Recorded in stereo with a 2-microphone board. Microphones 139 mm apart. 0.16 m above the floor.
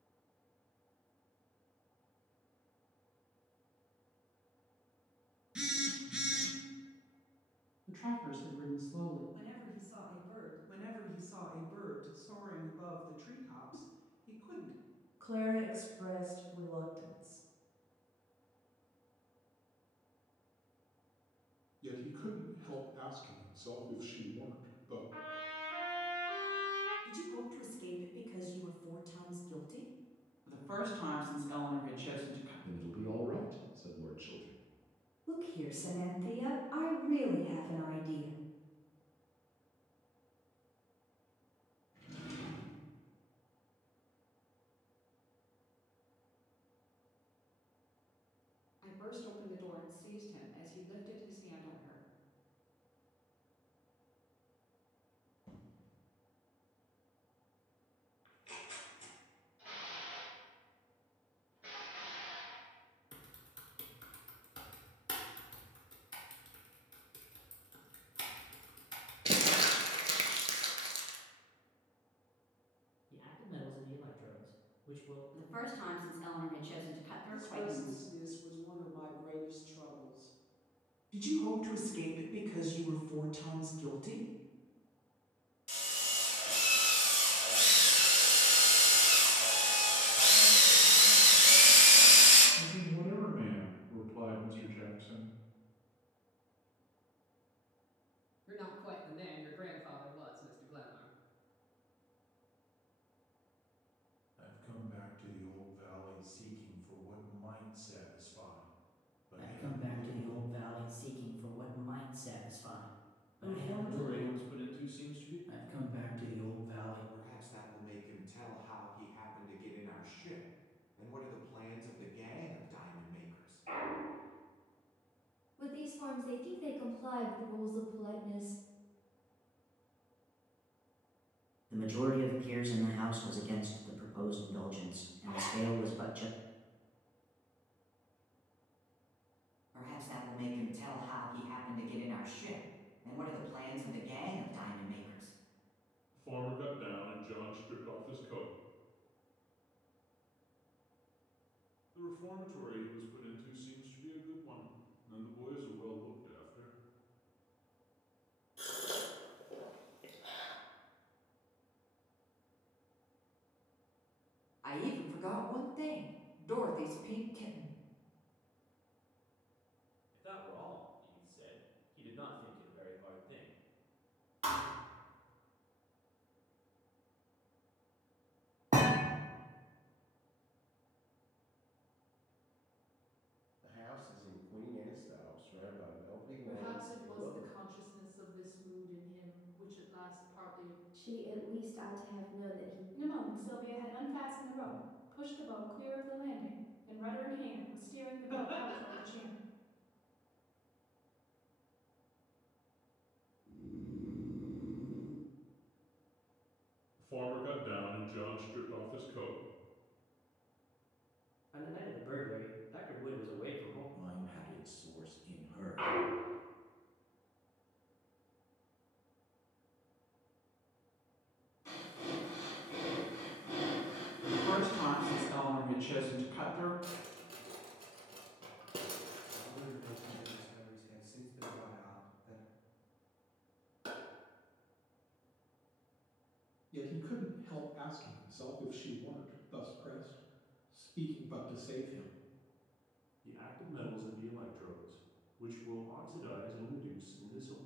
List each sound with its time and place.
5.5 s a phone buzzing: 5° right (ahead or behind), 0.7 m
7.9 s a woman speaking: 5° left (ahead or behind), 1.3 m
9.3 s a woman speaking: 50° right (ahead or behind), 1.5 m
10.7 s a woman speaking: 15° right (ahead or behind), 1.9 m
13.7 s a whoosh: 50° left (ahead or behind), 0.8 m
15.2 s a woman speaking: 20° right (ahead or behind), 1.1 m
21.8 s a man speaking: 30° right (ahead or behind), 1.1 m
25.1 s a trumpet: 25° right (ahead or behind), 1.9 m
27.1 s a woman speaking: 30° left (ahead or behind), 1.2 m
30.5 s a woman speaking: 20° right (ahead or behind), 1.6 m
32.6 s a man speaking: 20° right (ahead or behind), 1.3 m
35.3 s a woman speaking: 25° left (ahead or behind), 1.3 m
41.9 s a drawer: 25° left (ahead or behind), 1.3 m
48.8 s a woman speaking: 30° left (ahead or behind), 1.1 m
55.5 s an explosion: 35° left (ahead or behind), 1.3 m
58.2 s tearing paper: 40° left (ahead or behind), 1.2 m
59.6 s dishes clattering: 10° right (ahead or behind), 1.8 m
63.1 s typing on a keyboard: 35° left (ahead or behind), 1.0 m
69.2 s crumpling: 45° right (ahead or behind), 0.6 m
73.1 s a man speaking: 35° left (ahead or behind), 1.3 m
75.3 s a woman speaking: 15° left (ahead or behind), 1.1 m
77.3 s a woman speaking: 10° left (ahead or behind), 1.0 m
81.1 s a woman speaking: 10° left (ahead or behind), 1.7 m
85.7 s a drill: 60° left (ahead or behind), 1.0 m
92.6 s a man speaking: 20° right (ahead or behind), 1.1 m
98.5 s a man speaking: 5° right (ahead or behind), 1.6 m
104.4 s a man speaking: 15° left (ahead or behind), 1.7 m
109.4 s a man speaking: 10° right (ahead or behind), 1.9 m
113.4 s a man speaking: 10° left (ahead or behind), 1.2 m
115.5 s a man speaking: 20° right (ahead or behind), 1.4 m
117.1 s a man speaking: 30° left (ahead or behind), 1.2 m
123.7 s a clunk: 60° right (ahead or behind), 1.2 m
125.6 s a woman speaking: 15° left (ahead or behind), 1.5 m
131.7 s a man speaking: 10° right (ahead or behind), 1.0 m
135.3 s a zipper: 20° left (ahead or behind), 1.4 m
139.7 s a man speaking: 20° right (ahead or behind), 1.4 m
146.1 s a man speaking: 5° right (ahead or behind), 1.8 m
151.9 s a man speaking: 30° left (ahead or behind), 1.2 m
158.6 s a gasp: 50° left (ahead or behind), 0.9 m
164.6 s a woman speaking: 25° left (ahead or behind), 1.1 m
170.1 s a man speaking: 35° left (ahead or behind), 1.4 m
174.4 s a thud: 55° right (ahead or behind), 1.0 m
178.7 s a thud: 70° right (ahead or behind), 0.9 m
183.6 s a man speaking: 45° right (ahead or behind), 1.6 m
186.5 s a woman speaking: 40° right (ahead or behind), 1.4 m
190.9 s a woman speaking: 30° right (ahead or behind), 1.4 m
192.9 s a woman speaking: 30° left (ahead or behind), 1.2 m
198.3 s laughter: 15° left (ahead or behind), 1.7 m
203.5 s snoring: 5° left (ahead or behind), 1.2 m
207.0 s a man speaking: 25° right (ahead or behind), 1.9 m
211.5 s a man speaking: 25° left (ahead or behind), 1.2 m
213.9 s a man speaking: centre (ahead or behind), 1.5 m
215.8 s a clunk: 5° left (ahead or behind), 1.3 m
221.7 s breathing: 20° left (ahead or behind), 1.4 m
224.2 s a woman speaking: 20° left (ahead or behind), 1.3 m
226.8 s a drawer: 45° right (ahead or behind), 0.6 m
229.4 s a man speaking: 20° right (ahead or behind), 1.4 m
231.4 s chopping: 40° right (ahead or behind), 1.9 m
236.7 s a man speaking: 10° left (ahead or behind), 1.2 m
243.2 s a man speaking: 40° right (ahead or behind), 1.2 m